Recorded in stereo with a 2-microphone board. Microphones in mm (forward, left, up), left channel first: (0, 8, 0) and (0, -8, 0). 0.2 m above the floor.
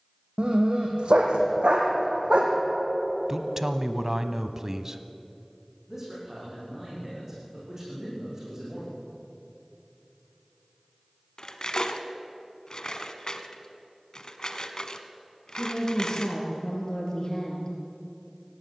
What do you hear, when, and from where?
0.4 s a dog barking: 85° right, 3.5 m
3.3 s a woman speaking: 25° right (ahead or behind), 1.0 m
5.9 s a man speaking: 25° right (ahead or behind), 9.5 m
11.4 s cutlery clinking: 50° left (ahead or behind), 1.2 m
15.6 s a woman speaking: 40° left (ahead or behind), 4.5 m